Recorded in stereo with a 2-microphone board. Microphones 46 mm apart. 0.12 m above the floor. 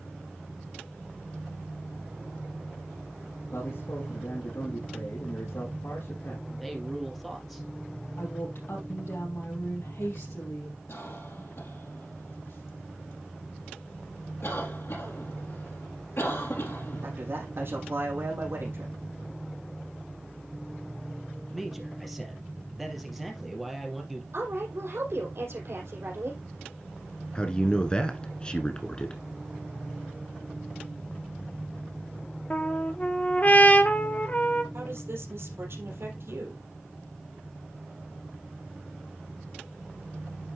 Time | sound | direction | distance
3.5 | a man speaking | 70° left (ahead or behind) | 4.5 m
6.5 | a man speaking | 5° left (ahead or behind) | 3 m
8.2 | a woman speaking | 70° left (ahead or behind) | 5 m
10.9 | a cough | 65° left (ahead or behind) | 4 m
17.0 | a man speaking | 55° right (ahead or behind) | 4.5 m
21.5 | a man speaking | centre (ahead or behind) | 3 m
24.3 | a woman speaking | 65° right (ahead or behind) | 4.5 m
27.4 | a man speaking | 20° left (ahead or behind) | 1.2 m
32.5 | a trumpet | 35° left (ahead or behind) | 0.8 m
34.7 | a woman speaking | 65° right (ahead or behind) | 3.5 m